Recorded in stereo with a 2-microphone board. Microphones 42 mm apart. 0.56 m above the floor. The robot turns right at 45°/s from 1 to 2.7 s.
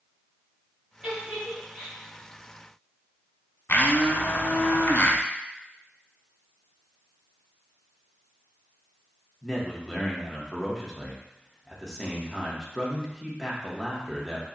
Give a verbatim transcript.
Ned was glaring at him ferociously, at the same time struggling to keep back the laughter that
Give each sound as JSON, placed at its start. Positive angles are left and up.
{"t": 1.0, "sound": "a giggle", "side_deg": -25, "distance_m": 2.5}
{"t": 3.7, "sound": "a blender", "side_deg": 50, "distance_m": 0.7}
{"t": 9.4, "sound": "a man speaking", "side_deg": 10, "distance_m": 1.1}